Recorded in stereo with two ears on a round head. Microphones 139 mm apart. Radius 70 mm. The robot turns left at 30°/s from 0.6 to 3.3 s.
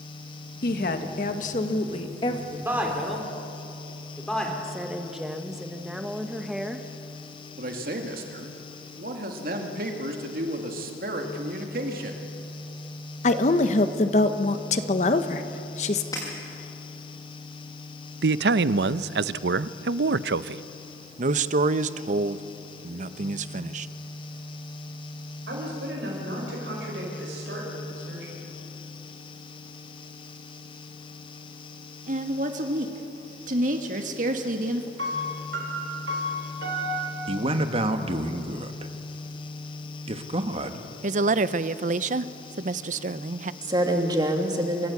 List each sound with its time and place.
0.6 s a woman speaking: 80° left, 1.7 m; by 2.4 s 30° left, 1.7 m
2.5 s a man speaking: 20° right (ahead or behind), 3.5 m; by 4.5 s 5° left (ahead or behind), 3.5 m
4.6 s a woman speaking: 5° right (ahead or behind), 1.5 m
7.6 s a man speaking: 60° right (ahead or behind), 2.5 m
13.2 s a woman speaking: 45° left (ahead or behind), 1.1 m
16.1 s breaking glass: 25° left (ahead or behind), 9.5 m
18.2 s a man speaking: 75° right (ahead or behind), 0.5 m
21.2 s a man speaking: 50° right (ahead or behind), 0.6 m
25.5 s a woman speaking: 80° right, 5.5 m
32.1 s a woman speaking: 55° right (ahead or behind), 1.7 m
35.0 s a piano: 90° right, 3 m
37.3 s a man speaking: 35° right (ahead or behind), 1.3 m
41.0 s a woman speaking: 50° right (ahead or behind), 0.6 m
43.6 s a woman speaking: 25° right (ahead or behind), 1.9 m